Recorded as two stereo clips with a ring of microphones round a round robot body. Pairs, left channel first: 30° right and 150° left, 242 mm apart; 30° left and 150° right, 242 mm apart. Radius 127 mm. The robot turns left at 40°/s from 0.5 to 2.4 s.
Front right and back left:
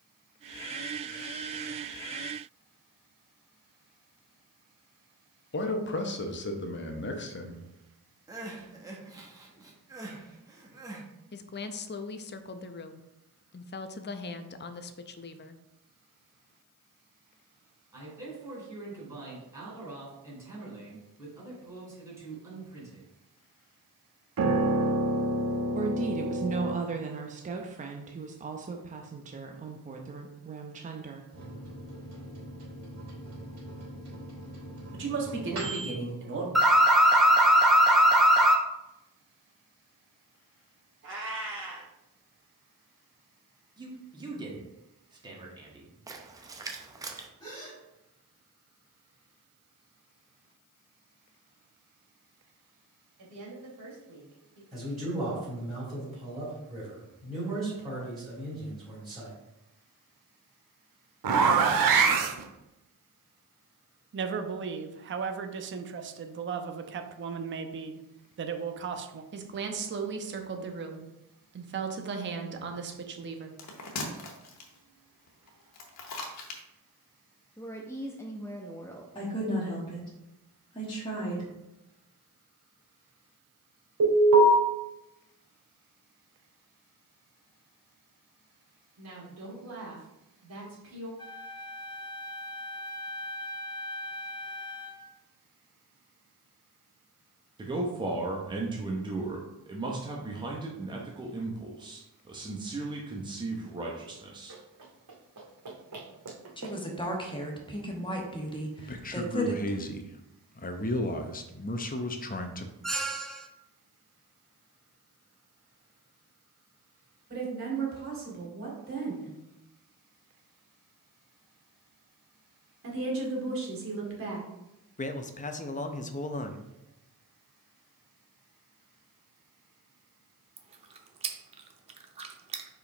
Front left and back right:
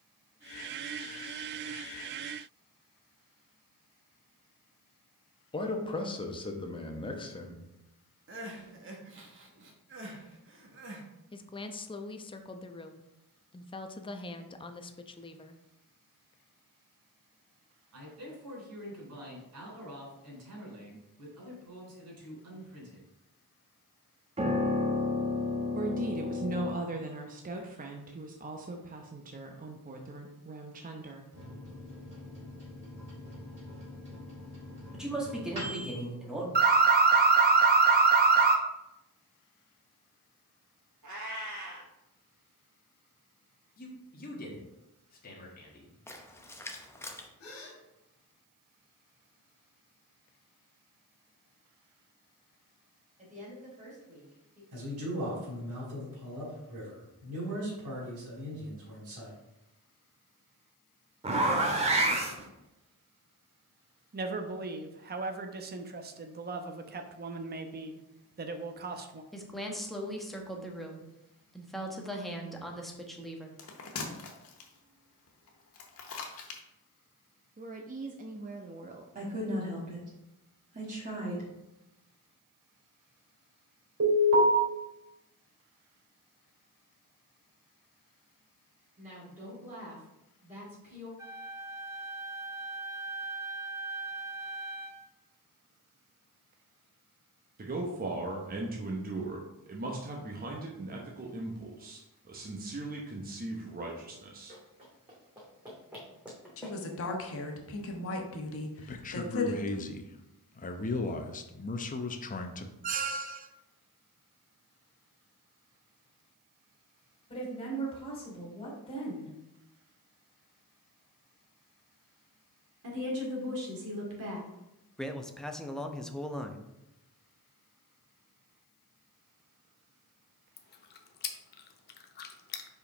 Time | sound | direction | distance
5.5 | a man speaking | 30° right | 0.9 m
8.3 | crying | 135° right | 1.2 m
11.3 | a woman speaking | 30° right | 0.5 m
17.9 | a man speaking | 135° right | 3.5 m
24.4 | a piano | 145° left | 0.8 m
25.8 | a woman speaking | 175° right | 0.6 m
31.3 | a microwave | 145° left | 3.5 m
34.9 | a man speaking | 125° left | 1.8 m
36.5 | an alarm | 120° right | 0.9 m
41.0 | a cat meowing | 165° right | 2.5 m
43.8 | a man speaking | 80° left | 1.5 m
46.1 | a splash | 95° left | 0.8 m
47.4 | a gasp | 45° left | 2 m
53.2 | a woman speaking | 150° left | 3 m
54.7 | a man speaking | 135° right | 3 m
61.2 | a zipper | 145° left | 0.8 m
64.1 | a man speaking | 170° left | 0.8 m
69.3 | a woman speaking | 120° left | 1.0 m
73.6 | a bell | 5° right | 1.0 m
77.6 | a woman speaking | 105° right | 0.6 m
79.2 | a woman speaking | 100° right | 1.4 m
84.0 | an alarm | 175° left | 3 m
89.0 | a woman speaking | 155° left | 3 m
91.2 | a flute | 80° right | 0.8 m
97.6 | a man speaking | 150° right | 0.9 m
104.5 | running footsteps | 145° left | 3 m
106.6 | a woman speaking | 35° left | 1.2 m
108.8 | a man speaking | 5° right | 0.6 m
112.8 | a squeak | 115° right | 0.5 m
117.3 | a woman speaking | 100° left | 2.5 m
122.8 | a woman speaking | 175° right | 2 m
125.0 | a man speaking | 55° right | 0.5 m
130.6 | chewing | 85° left | 0.6 m